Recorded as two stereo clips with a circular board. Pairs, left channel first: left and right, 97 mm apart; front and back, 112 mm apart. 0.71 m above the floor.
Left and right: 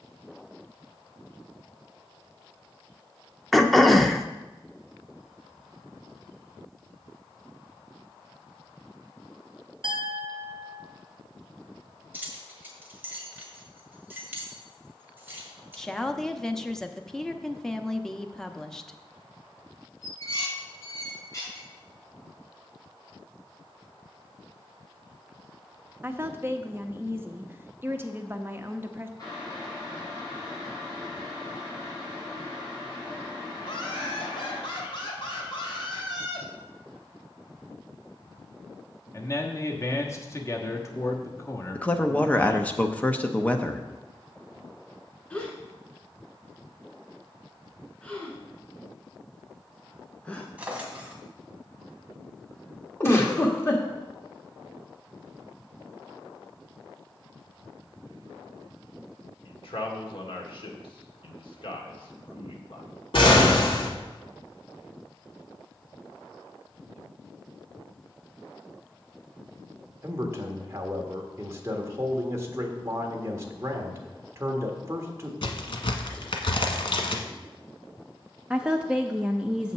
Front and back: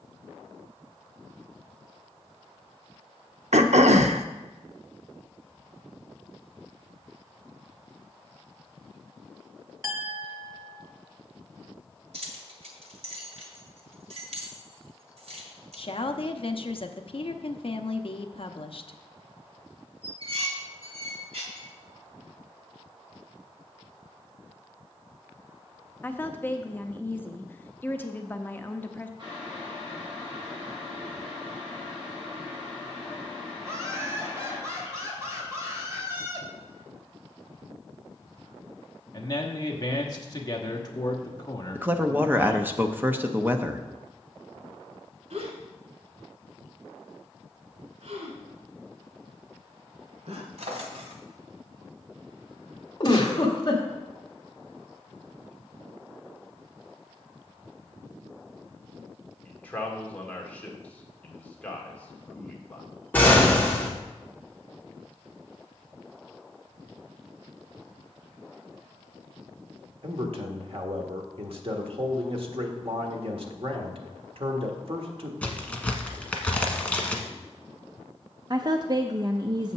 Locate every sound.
3.5 s throat clearing: straight behind, 0.6 m
9.8 s a clink: 125° right, 1.9 m
12.1 s keys jangling: 160° right, 2 m
15.8 s a woman speaking: 5° left, 0.7 m
20.0 s dishes clattering: 150° left, 4 m
26.0 s a woman speaking: 50° right, 0.7 m
29.2 s boiling: 140° left, 4.5 m
33.6 s laughter: 120° left, 3 m
39.1 s a man speaking: 40° left, 1.2 m
41.8 s a man speaking: 140° left, 0.7 m
45.3 s a gasp: 170° left, 1.7 m
50.6 s a drawer: 165° right, 1.7 m
53.0 s a giggle: 35° left, 1.6 m
59.5 s a man speaking: 75° left, 1.8 m
63.1 s an explosion: 75° left, 1.8 m
70.0 s a man speaking: 150° right, 1.5 m
75.4 s a crack: 75° left, 1.2 m
78.5 s a woman speaking: 165° right, 0.5 m